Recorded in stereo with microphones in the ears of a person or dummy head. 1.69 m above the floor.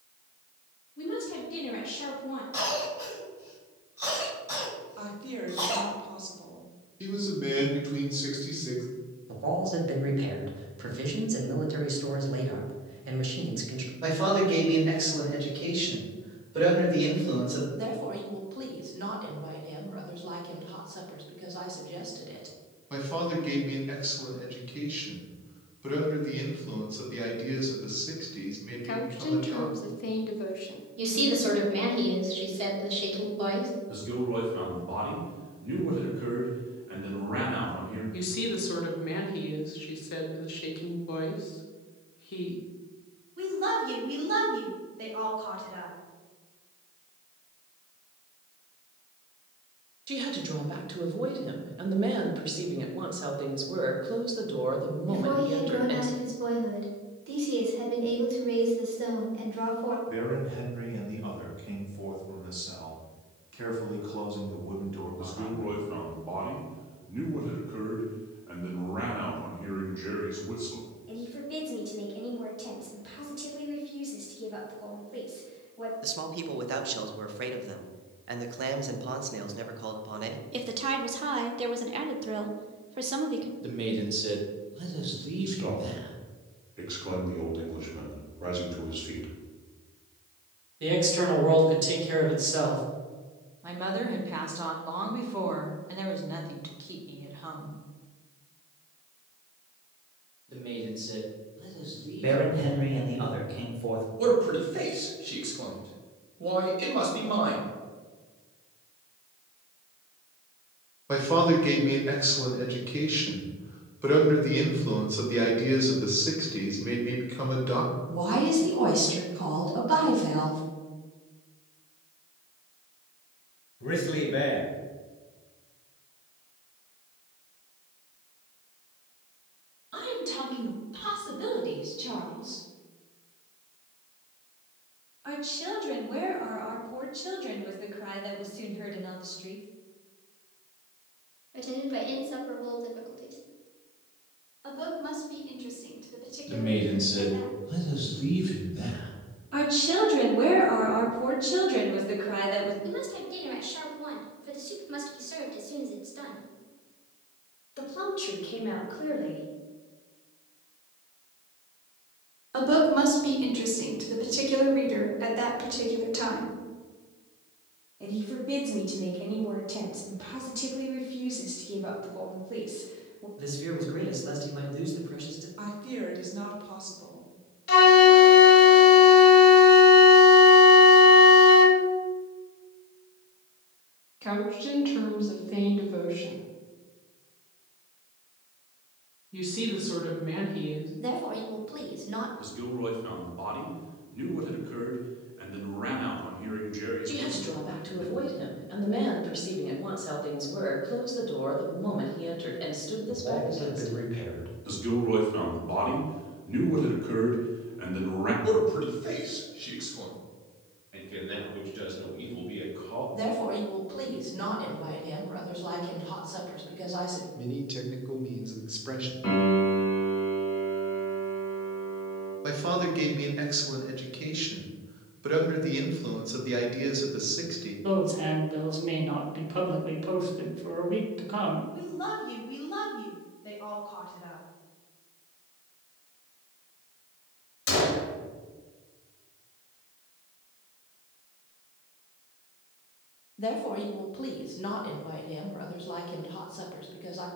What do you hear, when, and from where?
1.0 s a woman speaking: 30° left (ahead or behind), 0.6 m
2.5 s a cough: 15° right (ahead or behind), 1.1 m
5.0 s a woman speaking: 30° right (ahead or behind), 1.0 m
7.0 s a man speaking: 10° right (ahead or behind), 0.8 m
9.3 s a man speaking: 85° right, 0.8 m
14.0 s a man speaking: 40° right (ahead or behind), 1.9 m
17.8 s a woman speaking: 55° right (ahead or behind), 1.2 m
22.9 s a man speaking: 10° right (ahead or behind), 1.3 m
28.8 s a woman speaking: 55° left (ahead or behind), 0.5 m
31.0 s a woman speaking: 40° right (ahead or behind), 1.4 m
33.9 s a man speaking: 50° right (ahead or behind), 0.9 m
38.1 s a woman speaking: 60° left (ahead or behind), 0.7 m
43.4 s a woman speaking: 55° right (ahead or behind), 1.5 m
50.1 s a woman speaking: 30° right (ahead or behind), 0.6 m
55.1 s a woman speaking: 65° right (ahead or behind), 1.2 m
60.1 s a man speaking: 70° right (ahead or behind), 1.3 m
65.2 s a man speaking: 15° right (ahead or behind), 0.6 m
71.1 s a woman speaking: 25° right (ahead or behind), 1.7 m
76.0 s a man speaking: 65° right (ahead or behind), 0.6 m
80.5 s a woman speaking: 35° right (ahead or behind), 0.5 m
83.6 s a man speaking: 40° right (ahead or behind), 0.6 m
85.5 s a man speaking: 25° right (ahead or behind), 1.1 m
90.8 s a man speaking: 70° right (ahead or behind), 1.5 m
93.6 s a woman speaking: 15° right (ahead or behind), 0.7 m
100.5 s a man speaking: 25° right (ahead or behind), 1.0 m
102.2 s a man speaking: 50° right (ahead or behind), 1.1 m
104.2 s a man speaking: 60° right (ahead or behind), 1.1 m
111.1 s a man speaking: 15° right (ahead or behind), 1.1 m
118.1 s a woman speaking: 85° right, 1.5 m
123.8 s a man speaking: 75° left (ahead or behind), 1.1 m
129.9 s a woman speaking: 70° right (ahead or behind), 1.8 m
135.2 s a woman speaking: 20° right (ahead or behind), 1.5 m
141.5 s a woman speaking: 65° right (ahead or behind), 1.2 m
144.6 s a woman speaking: 65° right (ahead or behind), 1.9 m
146.5 s a man speaking: 5° right (ahead or behind), 1.2 m
149.5 s a woman speaking: 50° right (ahead or behind), 2.0 m
152.8 s a woman speaking: 80° right, 1.5 m
157.8 s a woman speaking: 45° left (ahead or behind), 0.8 m
162.5 s a woman speaking: 70° right (ahead or behind), 1.1 m
168.0 s a woman speaking: 20° right (ahead or behind), 0.7 m
173.4 s a man speaking: 80° right, 1.1 m
175.6 s a woman speaking: 35° right (ahead or behind), 0.9 m
177.7 s a flute: 60° left (ahead or behind), 0.8 m
184.2 s a woman speaking: 10° right (ahead or behind), 0.8 m
189.3 s a woman speaking: 5° right (ahead or behind), 0.7 m
191.0 s a woman speaking: 50° right (ahead or behind), 0.9 m
192.4 s a man speaking: 80° right, 1.1 m
197.1 s a woman speaking: 30° right (ahead or behind), 1.6 m
203.1 s a man speaking: 5° left (ahead or behind), 1.0 m
204.7 s a man speaking: 60° right (ahead or behind), 1.5 m
208.4 s a man speaking: 30° right (ahead or behind), 1.7 m
210.9 s a man speaking: 85° right, 1.5 m
213.1 s a woman speaking: 65° right (ahead or behind), 1.9 m
217.3 s a man speaking: 10° right (ahead or behind), 0.8 m
219.2 s a piano: 15° left (ahead or behind), 1.6 m
222.4 s a man speaking: 60° right (ahead or behind), 0.8 m
227.8 s a woman speaking: 40° right (ahead or behind), 1.0 m
231.7 s a woman speaking: 20° left (ahead or behind), 1.0 m
237.7 s a gunshot: 65° left (ahead or behind), 0.9 m
243.4 s a woman speaking: 30° left (ahead or behind), 0.5 m